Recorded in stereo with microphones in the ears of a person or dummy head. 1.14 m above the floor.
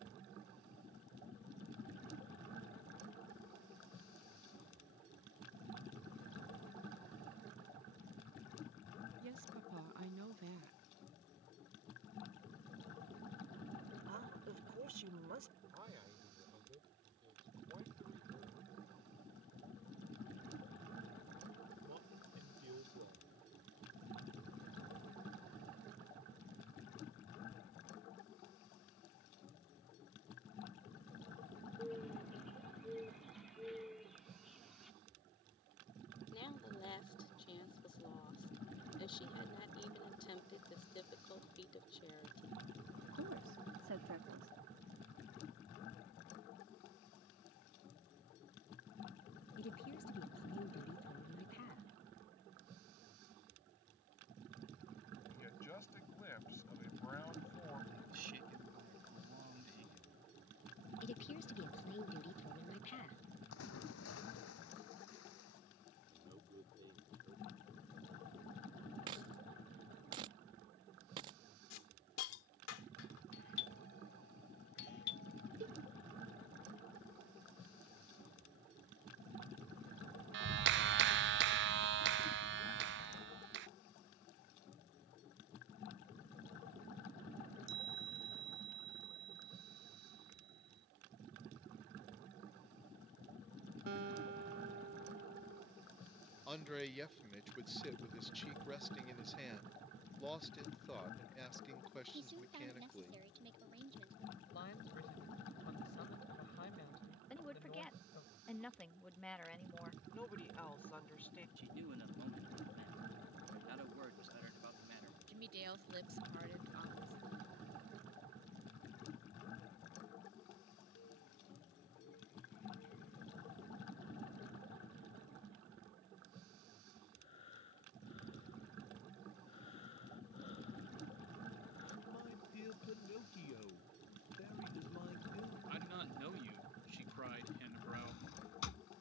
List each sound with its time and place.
9.2 s a woman speaking: 70° right (ahead or behind)
14.1 s a woman speaking: 50° right (ahead or behind)
15.6 s a man speaking: 25° right (ahead or behind)
21.8 s a man speaking: 80° right
31.8 s a bird: centre (ahead or behind)
36.3 s a woman speaking: 30° left (ahead or behind)
43.0 s a woman speaking: 70° right (ahead or behind)
49.6 s a woman speaking: 50° left (ahead or behind)
55.3 s a man speaking: 15° left (ahead or behind)
57.9 s a man speaking: 50° right (ahead or behind)
61.0 s a woman speaking: 40° left (ahead or behind)
63.5 s a splash: 85° left
66.1 s a man speaking: 25° right (ahead or behind)
69.1 s a dropped coin: 20° right (ahead or behind)
71.7 s a hiss: 75° left (ahead or behind)
73.3 s a doorbell: 60° left (ahead or behind)
75.6 s a cowbell: 45° right (ahead or behind)
80.3 s a clap: 60° right (ahead or behind)
87.3 s a chime: 65° right (ahead or behind)
93.9 s a guitar: 50° right (ahead or behind)
96.5 s a man speaking: centre (ahead or behind)
102.1 s a woman speaking: 35° right (ahead or behind)
104.5 s a woman speaking: 65° left (ahead or behind)
107.3 s a woman speaking: 5° left (ahead or behind)
110.1 s a woman speaking: 10° left (ahead or behind)
111.6 s a man speaking: 75° right (ahead or behind)
115.3 s a woman speaking: 50° right (ahead or behind)
121.0 s a bird: 55° left (ahead or behind)
127.0 s breathing: 35° left (ahead or behind)
132.1 s a man speaking: 85° left
135.7 s a man speaking: 60° right (ahead or behind)
137.9 s a drawer: 75° left (ahead or behind)